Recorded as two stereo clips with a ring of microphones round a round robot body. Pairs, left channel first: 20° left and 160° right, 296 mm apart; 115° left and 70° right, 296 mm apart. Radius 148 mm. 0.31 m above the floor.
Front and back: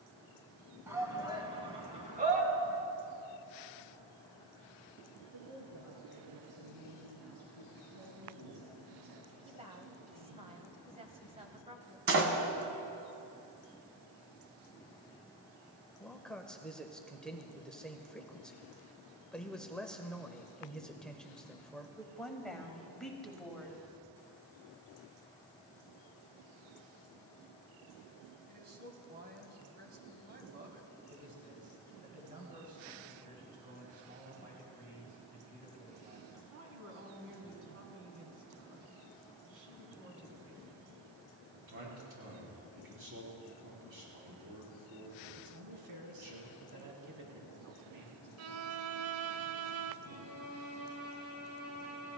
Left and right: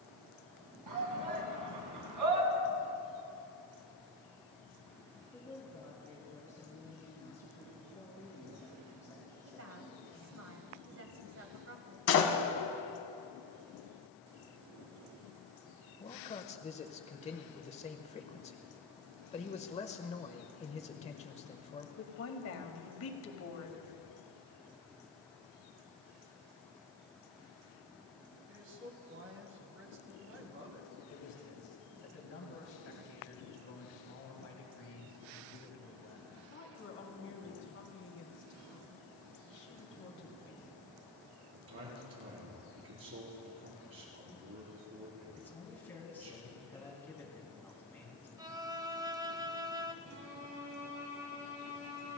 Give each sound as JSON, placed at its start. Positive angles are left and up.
{"t": 0.9, "sound": "a shout", "azimuth_deg": -80, "distance_m": 3.0}
{"t": 5.3, "sound": "a woman speaking", "azimuth_deg": -170, "distance_m": 4.5}
{"t": 9.4, "sound": "a woman speaking", "azimuth_deg": -95, "distance_m": 1.8}
{"t": 12.1, "sound": "a door slam", "azimuth_deg": 155, "distance_m": 1.8}
{"t": 16.0, "sound": "a man speaking", "azimuth_deg": 105, "distance_m": 0.9}
{"t": 22.0, "sound": "a woman speaking", "azimuth_deg": 110, "distance_m": 1.9}
{"t": 28.5, "sound": "a man speaking", "azimuth_deg": -105, "distance_m": 2.0}
{"t": 31.1, "sound": "a man speaking", "azimuth_deg": 145, "distance_m": 2.5}
{"t": 36.3, "sound": "a woman speaking", "azimuth_deg": 160, "distance_m": 3.0}
{"t": 41.5, "sound": "a man speaking", "azimuth_deg": -110, "distance_m": 7.0}
{"t": 45.3, "sound": "a man speaking", "azimuth_deg": -165, "distance_m": 3.5}
{"t": 48.4, "sound": "a violin", "azimuth_deg": -140, "distance_m": 0.6}
{"t": 50.0, "sound": "a violin", "azimuth_deg": -100, "distance_m": 5.0}